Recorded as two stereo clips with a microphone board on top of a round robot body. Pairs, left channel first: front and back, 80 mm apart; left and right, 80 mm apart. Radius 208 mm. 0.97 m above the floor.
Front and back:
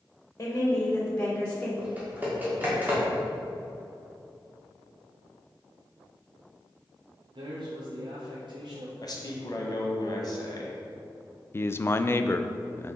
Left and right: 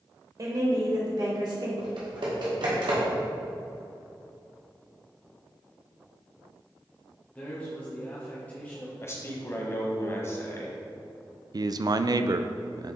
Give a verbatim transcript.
It may be that the bankers think As people I know who has a he is my neighbor, uh,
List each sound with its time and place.
0.4 s a woman speaking: 60° right, 1.6 m; by 1.7 s 80° right, 1.9 m
1.8 s typing on a keyboard: 115° right, 1.7 m
7.3 s a man speaking: 160° left, 1.0 m
9.0 s a man speaking: 35° left, 1.6 m
11.5 s a man speaking: 60° right, 0.5 m